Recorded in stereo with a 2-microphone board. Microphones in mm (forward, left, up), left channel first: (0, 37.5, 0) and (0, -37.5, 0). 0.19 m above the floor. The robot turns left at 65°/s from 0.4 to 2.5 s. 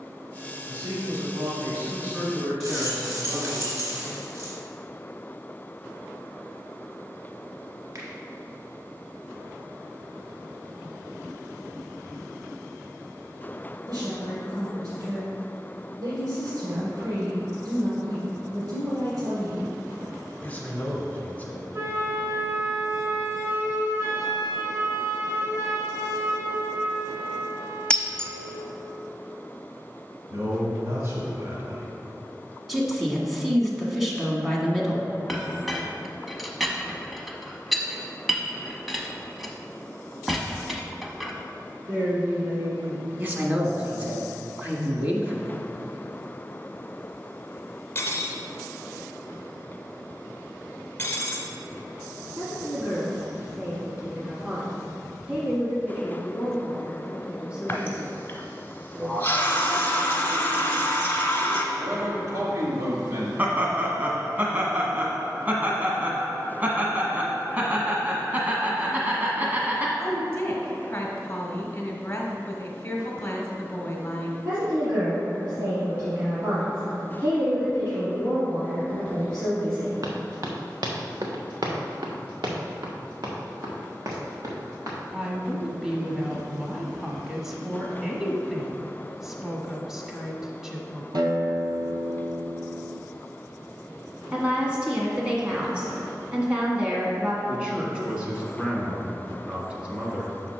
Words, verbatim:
The sequence involved a semicircular terrace with a vertical slope. The shepherd clambered to the earth. "Lady sister, I pray you, do not weep, but do what I tell you." "Yes, I know," Jane said. "No, not so badly." Gypsy had seized the fishbone by the middle. "There you lay." "Yes, I know," Jane said. "I have been waiting for you." Just as the girl was saying, taking her arms, came in with a pitcher of warm water and a pinch of solution. What are you talking about, then? "Oh, Dick!" cried Polly in a breath, with a fearful glance at the boy lying. Presently a girl, who was saying, taking her arms, came in with a pitcher of warm water and a pinch of sodium cinnamon. "I wouldn't be without my pockets for anything," spoke up Striped Chipmunk. At last he entered the big house, and found there Rob. The church was his grandmother, not his mother.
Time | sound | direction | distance
0.7 | a man speaking | 55° right | 2 m
2.6 | a rattle | 50° right (ahead or behind) | 2 m
8.0 | a finger snap | 60° right (ahead or behind) | 2.0 m
13.9 | a woman speaking | 65° right (ahead or behind) | 2.5 m
20.4 | a man speaking | 25° left (ahead or behind) | 1.1 m
21.7 | a flute | 45° right (ahead or behind) | 1.2 m
27.9 | breaking glass | 10° left (ahead or behind) | 0.5 m
30.3 | a man speaking | 50° right (ahead or behind) | 2 m
32.7 | a woman speaking | 5° right (ahead or behind) | 1.3 m
35.3 | a clink | 5° right (ahead or behind) | 0.7 m
41.9 | a woman speaking | 40° right (ahead or behind) | 1.8 m
43.2 | a man speaking | 30° right (ahead or behind) | 1.2 m
48.0 | cutlery clinking | 35° left (ahead or behind) | 0.9 m
52.4 | a woman speaking | 20° right (ahead or behind) | 1.4 m
57.7 | a running tap | 30° left (ahead or behind) | 1.1 m
61.8 | a man speaking | 55° right (ahead or behind) | 2.5 m
63.4 | laughter | 25° right (ahead or behind) | 1.3 m
70.0 | a woman speaking | 25° left (ahead or behind) | 1.3 m
74.5 | a woman speaking | 45° right (ahead or behind) | 2.0 m
80.0 | running footsteps | 60° right (ahead or behind) | 1.5 m
85.1 | a woman speaking | 5° right (ahead or behind) | 1.0 m
91.1 | a guitar | 75° right (ahead or behind) | 0.9 m
94.3 | a woman speaking | 20° right (ahead or behind) | 1.5 m
97.5 | a man speaking | 20° right (ahead or behind) | 1.4 m